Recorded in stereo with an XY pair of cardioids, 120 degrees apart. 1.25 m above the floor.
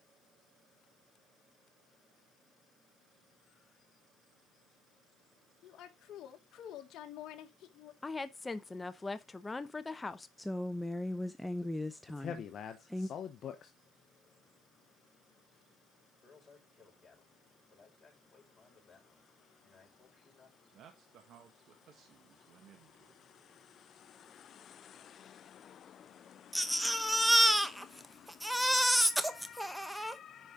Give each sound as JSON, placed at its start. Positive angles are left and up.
{"t": 5.6, "sound": "a woman speaking", "azimuth_deg": 65, "distance_m": 1.7}
{"t": 8.0, "sound": "a woman speaking", "azimuth_deg": 15, "distance_m": 0.8}
{"t": 10.4, "sound": "a woman speaking", "azimuth_deg": 5, "distance_m": 0.6}
{"t": 12.1, "sound": "a man speaking", "azimuth_deg": 50, "distance_m": 0.9}
{"t": 16.2, "sound": "a man speaking", "azimuth_deg": 20, "distance_m": 5.5}
{"t": 20.7, "sound": "a man speaking", "azimuth_deg": -60, "distance_m": 1.6}
{"t": 26.5, "sound": "a baby crying", "azimuth_deg": -5, "distance_m": 0.8}